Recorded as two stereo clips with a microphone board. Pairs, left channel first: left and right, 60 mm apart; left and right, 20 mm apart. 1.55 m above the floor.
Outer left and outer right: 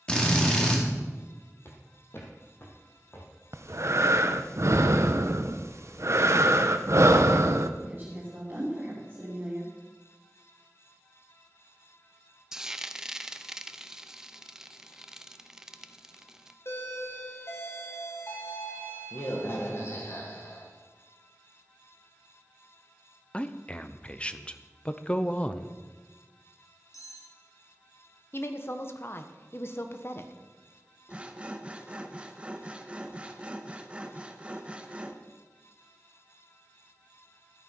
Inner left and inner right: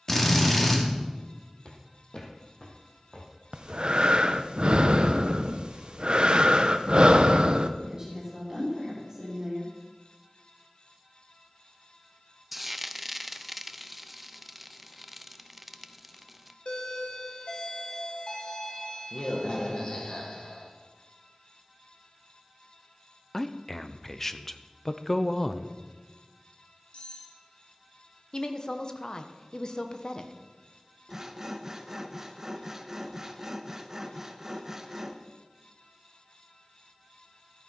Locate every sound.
0.1 s a drill: 15° left (ahead or behind), 2 m
1.6 s footsteps: 45° left (ahead or behind), 2 m; by 3.8 s 35° left (ahead or behind), 3 m
3.5 s breathing: 55° right (ahead or behind), 0.7 m
7.8 s a woman speaking: 35° right (ahead or behind), 2.5 m
12.5 s frying: 10° right (ahead or behind), 0.6 m
16.6 s a doorbell: 50° left (ahead or behind), 1.9 m
23.3 s a man speaking: 20° left (ahead or behind), 0.7 m
26.9 s cutlery clinking: 75° left (ahead or behind), 3.5 m
28.3 s a woman speaking: 45° left (ahead or behind), 1.1 m
31.1 s sawing: 20° right (ahead or behind), 0.8 m